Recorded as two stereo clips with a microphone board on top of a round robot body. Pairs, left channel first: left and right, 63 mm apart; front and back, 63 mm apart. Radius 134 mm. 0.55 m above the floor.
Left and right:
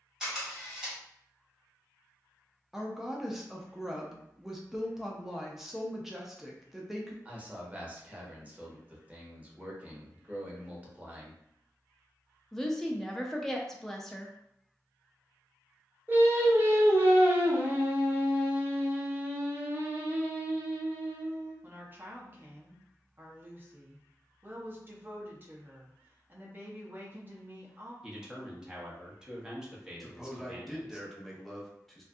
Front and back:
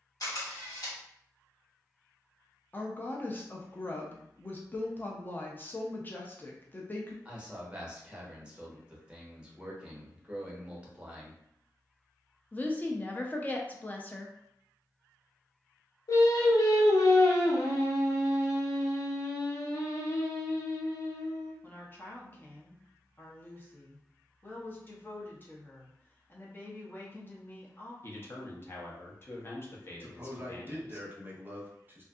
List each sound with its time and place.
0.2 s a camera shutter: 10° right, 1.9 m
2.7 s a woman speaking: 10° right, 0.7 m
7.2 s a man speaking: 130° right, 1.1 m
12.5 s a woman speaking: 10° left, 0.6 m
16.1 s singing: 30° right, 0.8 m
21.6 s a woman speaking: 45° right, 1.0 m
28.0 s a man speaking: 15° right, 0.9 m
30.0 s a man speaking: 175° left, 0.9 m